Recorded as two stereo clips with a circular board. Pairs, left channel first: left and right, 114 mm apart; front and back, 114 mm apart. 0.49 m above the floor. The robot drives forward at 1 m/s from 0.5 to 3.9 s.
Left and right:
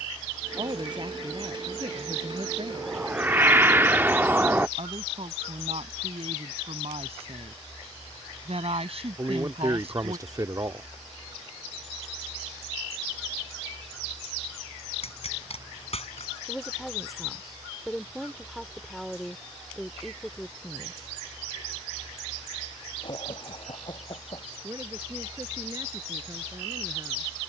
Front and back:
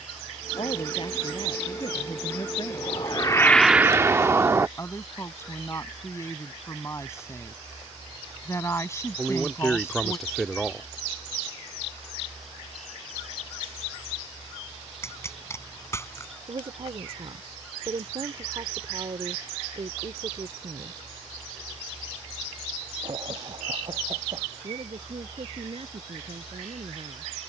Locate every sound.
0.6 s a woman speaking: 45° right; by 2.9 s 55° right
2.7 s a whoosh: 10° right; by 4.7 s 140° right
4.8 s a woman speaking: 65° right
9.2 s a man speaking: 85° right
15.0 s a pop: 65° left
16.5 s a woman speaking: straight behind
23.0 s laughter: 135° left
24.6 s a man speaking: 150° right